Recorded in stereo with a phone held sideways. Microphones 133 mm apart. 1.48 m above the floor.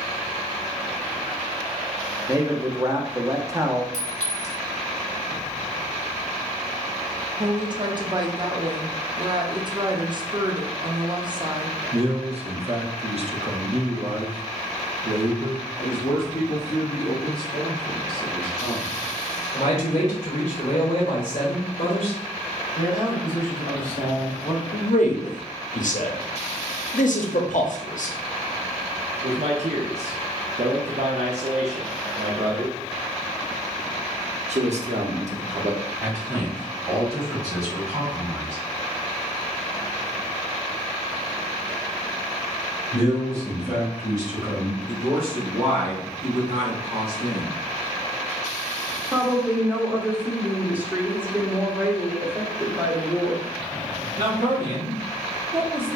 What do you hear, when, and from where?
2.3 s a man speaking: 25° right (ahead or behind), 0.5 m
3.9 s a clink: 60° left (ahead or behind), 1.0 m
7.4 s a woman speaking: 35° right (ahead or behind), 0.6 m
11.9 s a man speaking: 50° right (ahead or behind), 0.6 m
15.8 s a man speaking: 35° left (ahead or behind), 1.0 m
19.5 s a man speaking: 60° left (ahead or behind), 1.2 m
22.8 s a man speaking: 65° left (ahead or behind), 1.4 m
24.7 s a man speaking: 75° left (ahead or behind), 0.7 m
29.2 s a man speaking: 60° right (ahead or behind), 0.6 m
34.5 s a man speaking: 55° right (ahead or behind), 0.7 m
36.0 s a man speaking: 25° right (ahead or behind), 2.0 m
42.9 s a man speaking: 25° right (ahead or behind), 1.9 m
44.8 s a man speaking: 50° right (ahead or behind), 1.8 m
49.1 s a woman speaking: 15° right (ahead or behind), 0.8 m
54.2 s a man speaking: 40° right (ahead or behind), 1.1 m